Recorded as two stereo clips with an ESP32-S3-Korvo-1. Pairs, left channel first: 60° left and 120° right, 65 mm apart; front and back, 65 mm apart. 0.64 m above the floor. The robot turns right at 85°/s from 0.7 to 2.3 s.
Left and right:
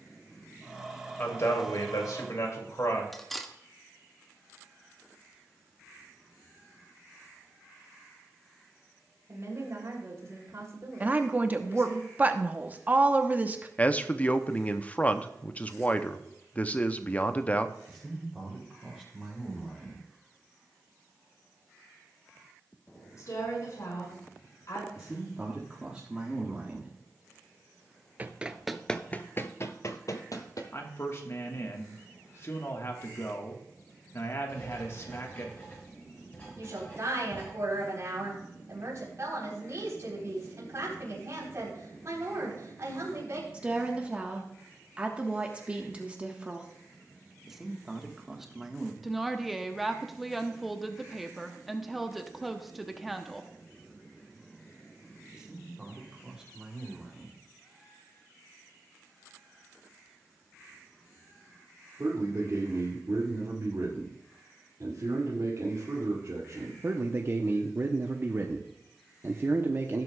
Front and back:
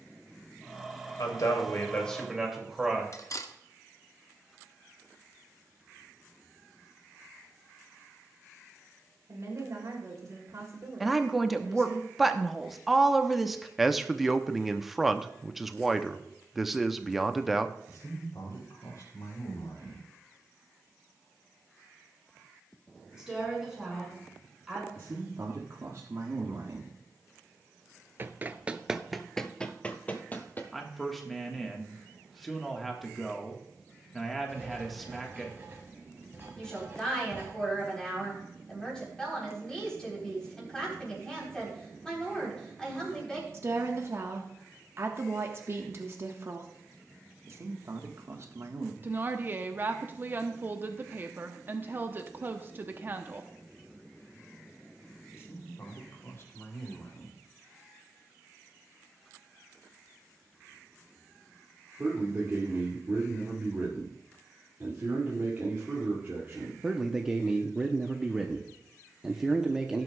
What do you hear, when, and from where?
1.2 s a man speaking: straight ahead, 2.5 m; by 3.0 s 95° left, 2.5 m
3.1 s cutlery clinking: 25° right, 0.8 m
9.3 s a woman speaking: 150° right, 2.5 m
11.0 s a woman speaking: 95° right, 0.8 m
13.8 s a man speaking: 100° left, 0.6 m
17.9 s a man speaking: 45° right, 5.5 m
23.2 s a woman speaking: 100° left, 6 m
24.9 s a man speaking: 170° left, 1.6 m
28.2 s running footsteps: 160° right, 0.7 m; by 30.6 s 60° left, 1.3 m
30.7 s a man speaking: 90° left, 1.3 m
34.5 s writing: 125° left, 5 m
36.6 s a woman speaking: 80° right, 3.5 m
43.5 s a woman speaking: straight behind, 1.2 m
47.5 s a man speaking: 160° left, 1.3 m
49.0 s a woman speaking: 155° left, 0.7 m
55.3 s a man speaking: 40° right, 2.5 m
62.0 s a man speaking: 125° right, 2 m
66.8 s a man speaking: 105° right, 0.8 m